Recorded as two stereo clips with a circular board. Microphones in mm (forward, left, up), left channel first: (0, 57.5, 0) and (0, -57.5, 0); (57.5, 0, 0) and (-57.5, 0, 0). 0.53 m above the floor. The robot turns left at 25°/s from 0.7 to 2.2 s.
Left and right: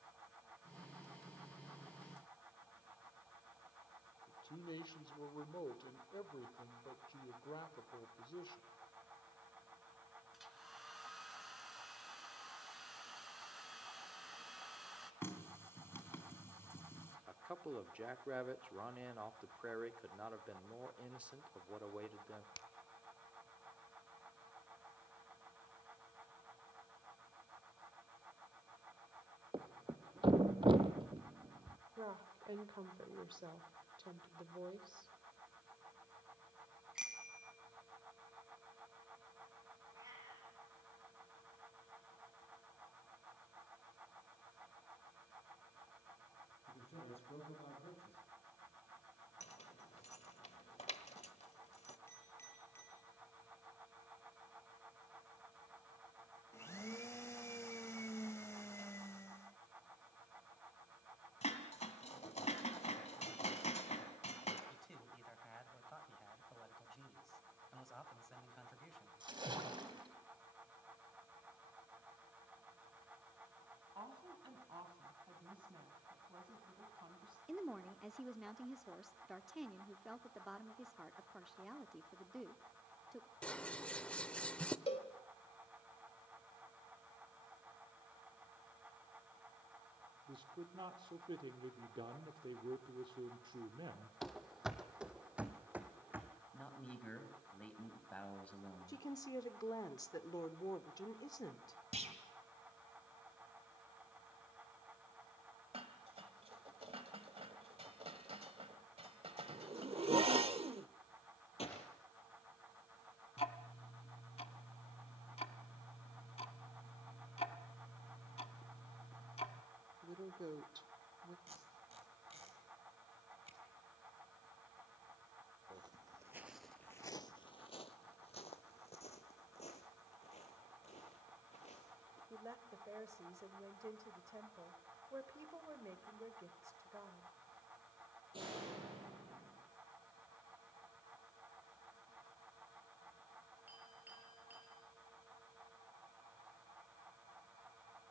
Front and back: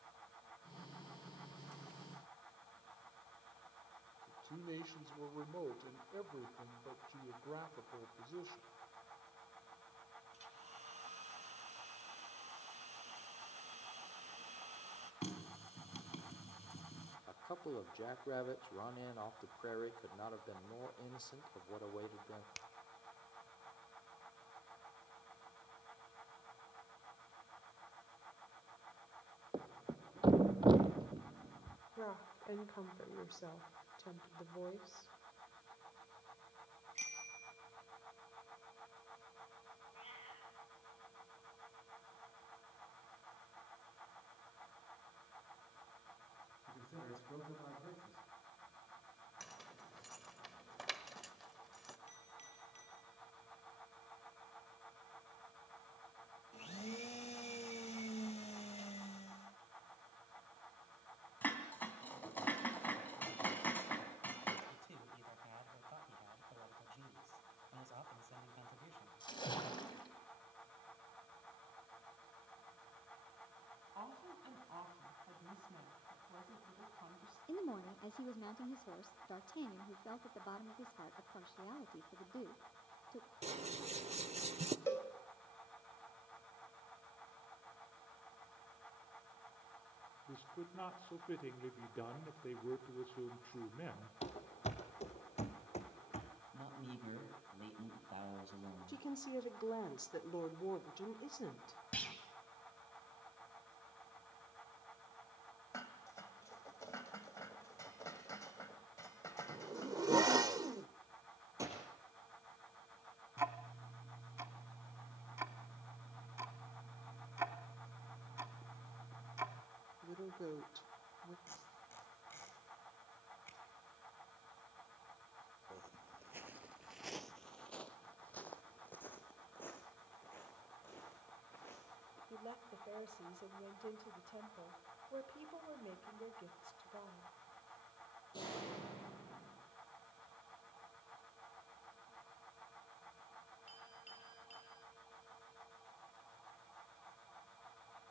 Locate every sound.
4.3 s a man speaking: 130° left, 1.4 m
10.3 s a hair dryer: straight behind, 2.5 m
15.2 s a running tap: 20° left, 3 m
17.3 s a man speaking: 15° right, 1.1 m
22.6 s a finger snap: 90° left, 0.8 m
29.5 s a thud: 130° right, 1.5 m
32.0 s a woman speaking: 50° right, 1.7 m
37.0 s a bicycle bell: 175° right, 3.5 m
39.9 s a cat meowing: 30° right, 5.5 m
46.7 s a man speaking: 65° left, 7.5 m
49.4 s keys jangling: 90° left, 1.3 m
52.1 s a clink: 20° left, 7.5 m
56.5 s a blender: 25° left, 0.6 m
61.4 s dishes clattering: 75° left, 2.5 m
64.7 s a man speaking: 175° left, 3 m
69.2 s a splash: 45° right, 4 m
74.0 s a woman speaking: 135° right, 3.5 m
77.5 s a woman speaking: 5° right, 0.8 m
83.4 s scissors: 170° left, 0.9 m
84.9 s a cowbell: 70° left, 2.5 m
90.3 s a man speaking: 70° right, 1.5 m
94.2 s running footsteps: straight ahead, 1.3 m; by 96.3 s 15° right, 2.5 m
96.5 s a man speaking: 170° left, 4 m
98.9 s a woman speaking: 45° left, 1.3 m
101.9 s a clunk: 75° right, 2.5 m
105.7 s dishes clattering: 60° right, 1.9 m
109.5 s a zipper: 120° right, 0.6 m
111.6 s a gunshot: 120° left, 4.5 m
113.4 s ticking: 115° left, 1.1 m
120.0 s a woman speaking: 130° right, 1.0 m
121.5 s tape being pulled: 70° right, 3.5 m
125.7 s footsteps: 120° right, 0.7 m; by 132.2 s 70° left, 3.5 m
132.3 s a woman speaking: 150° right, 1.9 m
138.3 s a door slam: 50° right, 9.5 m
143.7 s a clink: 15° right, 10 m